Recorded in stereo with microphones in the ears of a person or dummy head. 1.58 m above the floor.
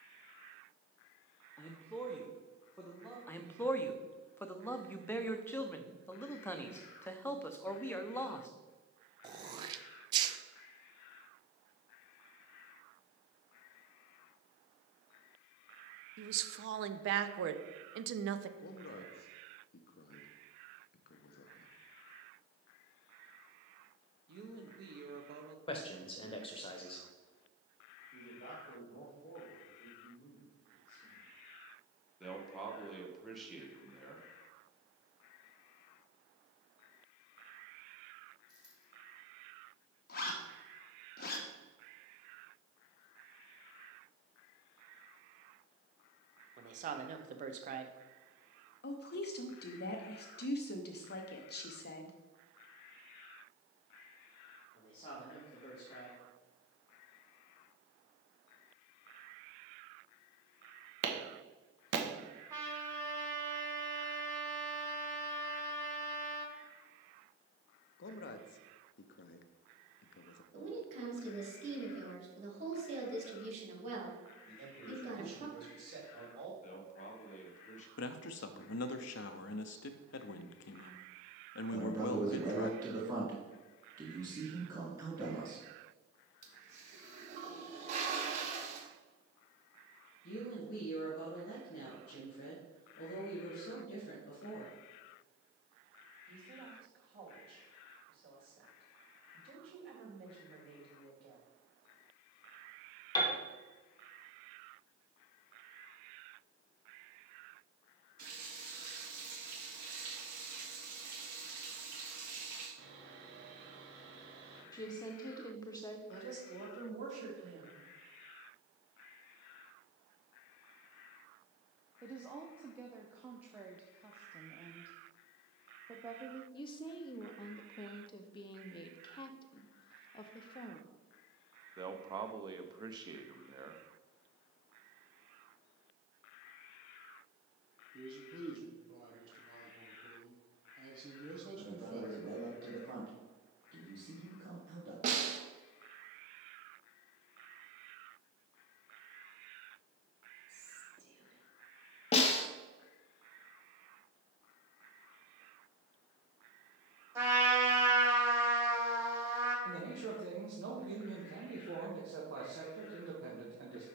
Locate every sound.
1.6 s a man speaking: 10° left (ahead or behind), 0.6 m; by 3.2 s centre (ahead or behind), 1.4 m
3.3 s a man speaking: 15° left (ahead or behind), 0.6 m
9.2 s throat clearing: 30° right (ahead or behind), 0.5 m
16.2 s a woman speaking: 70° right (ahead or behind), 0.6 m
18.6 s a man speaking: 55° left (ahead or behind), 0.7 m
24.3 s a woman speaking: 50° right (ahead or behind), 1.2 m
25.7 s a man speaking: 35° left (ahead or behind), 0.9 m
28.1 s a man speaking: 35° left (ahead or behind), 2.5 m
32.2 s a man speaking: centre (ahead or behind), 1.4 m
38.5 s a dropped coin: 30° right (ahead or behind), 2.5 m
40.1 s a zipper: 55° left (ahead or behind), 1.2 m
46.6 s a man speaking: 40° right (ahead or behind), 0.7 m
48.8 s a woman speaking: 60° left (ahead or behind), 0.8 m
54.7 s a man speaking: 30° left (ahead or behind), 1.7 m
61.0 s a clap: 65° right (ahead or behind), 1.1 m
62.5 s a trumpet: 15° right (ahead or behind), 1.3 m
68.0 s a man speaking: 65° left (ahead or behind), 0.6 m
70.5 s a woman speaking: 50° right (ahead or behind), 2.5 m
74.5 s a man speaking: 65° right (ahead or behind), 3 m
76.6 s a man speaking: 45° left (ahead or behind), 1.4 m
78.0 s a man speaking: 70° left (ahead or behind), 0.5 m
81.7 s a man speaking: 20° right (ahead or behind), 2.5 m
86.4 s a toilet flushing: 45° right (ahead or behind), 1.3 m
90.2 s a woman speaking: 55° left (ahead or behind), 2 m
96.3 s a woman speaking: 60° right (ahead or behind), 2.5 m
103.2 s a piano: 25° left (ahead or behind), 1.4 m
108.2 s a running tap: 50° right (ahead or behind), 1.5 m
112.8 s sawing: 70° right (ahead or behind), 2 m
114.7 s a woman speaking: 25° left (ahead or behind), 0.8 m
116.1 s a woman speaking: 45° right (ahead or behind), 3.5 m
122.0 s a woman speaking: 15° right (ahead or behind), 0.6 m
126.5 s a woman speaking: 25° left (ahead or behind), 0.6 m
131.8 s a man speaking: 20° right (ahead or behind), 0.6 m
137.9 s a man speaking: 35° right (ahead or behind), 1.3 m
141.6 s a man speaking: 70° right (ahead or behind), 1.7 m
145.0 s a snare drum: 50° right (ahead or behind), 1.2 m
150.5 s whispering: 70° right (ahead or behind), 2 m
152.1 s a snare drum: 35° left (ahead or behind), 0.7 m
157.2 s a trumpet: 15° right (ahead or behind), 2.5 m
159.7 s a man speaking: 70° right (ahead or behind), 1.3 m